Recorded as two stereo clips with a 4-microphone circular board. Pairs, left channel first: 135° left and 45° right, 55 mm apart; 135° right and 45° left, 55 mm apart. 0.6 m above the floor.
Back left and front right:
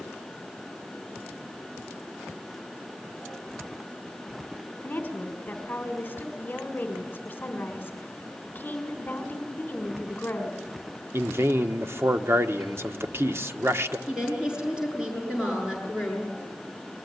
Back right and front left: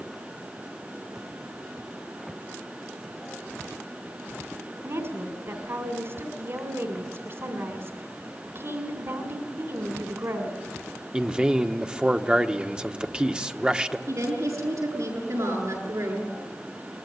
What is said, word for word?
Network that have a list of young weddings for sunrise came bounding clean through the grove. In vain the four guardians of the peace rushed. He then hastily took leave of them all and left the room.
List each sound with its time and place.
4.8 s a woman speaking: 70° left, 2.5 m
11.1 s a man speaking: 20° right, 1.1 m
14.1 s a woman speaking: 30° left, 7.5 m